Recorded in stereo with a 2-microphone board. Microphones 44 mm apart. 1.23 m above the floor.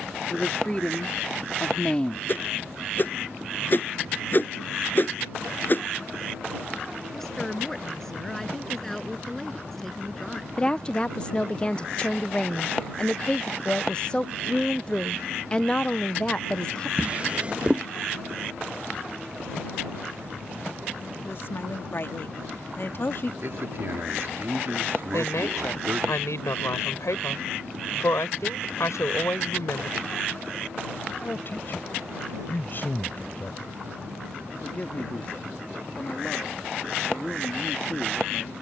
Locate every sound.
0.3 s a woman speaking: 25° left (ahead or behind)
2.3 s a whoosh: 45° left (ahead or behind)
7.1 s a woman speaking: 10° left (ahead or behind)
10.6 s a woman speaking: 20° left (ahead or behind)
17.0 s a drawer: 30° right (ahead or behind)
21.2 s a woman speaking: 55° left (ahead or behind)
23.4 s a man speaking: 60° right (ahead or behind)
25.1 s a woman speaking: 85° left
31.2 s a man speaking: 45° left (ahead or behind)
34.6 s a man speaking: 35° left (ahead or behind)